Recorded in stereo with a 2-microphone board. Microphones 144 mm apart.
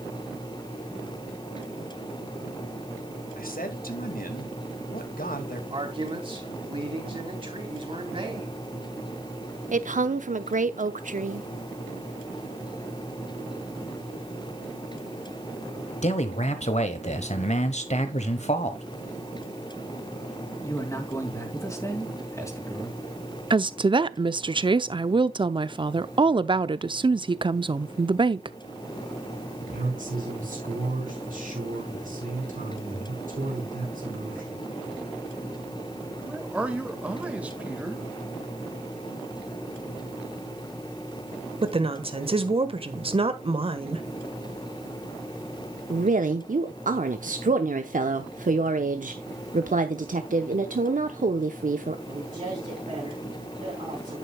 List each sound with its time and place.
3.4 s a man speaking: 80° left, 2.0 m
5.7 s a man speaking: 35° right (ahead or behind), 3.5 m
9.7 s a woman speaking: 60° right (ahead or behind), 0.8 m
16.0 s a man speaking: 50° left (ahead or behind), 1.0 m
20.6 s a man speaking: 25° left (ahead or behind), 2.5 m
23.5 s a woman speaking: 35° right (ahead or behind), 0.6 m
29.6 s a man speaking: 65° right (ahead or behind), 4.5 m
36.3 s a man speaking: 10° right (ahead or behind), 1.8 m
41.6 s a woman speaking: 40° right (ahead or behind), 1.4 m
45.9 s a woman speaking: 65° right (ahead or behind), 0.9 m
52.1 s a man speaking: 40° right (ahead or behind), 4.5 m